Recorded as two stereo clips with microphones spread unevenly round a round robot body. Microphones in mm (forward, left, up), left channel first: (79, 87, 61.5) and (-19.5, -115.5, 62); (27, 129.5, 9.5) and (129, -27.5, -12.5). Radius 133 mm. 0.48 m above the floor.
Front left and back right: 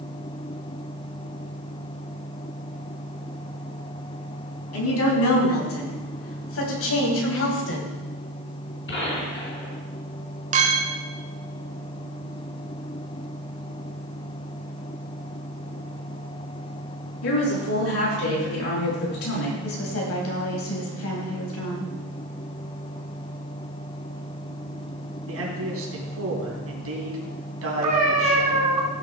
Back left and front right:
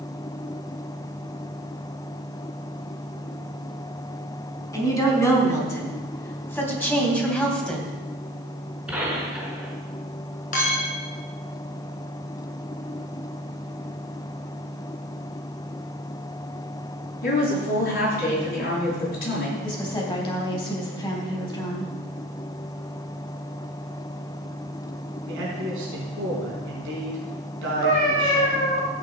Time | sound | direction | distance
4.7 | a woman speaking | 50° left | 4.5 m
8.9 | a gunshot | 30° left | 4.5 m
10.5 | a clink | 175° right | 1.2 m
17.2 | a woman speaking | 90° left | 7 m
19.6 | a woman speaking | 55° left | 4 m
25.3 | a man speaking | 95° right | 4 m
27.8 | a cat meowing | 60° right | 5.5 m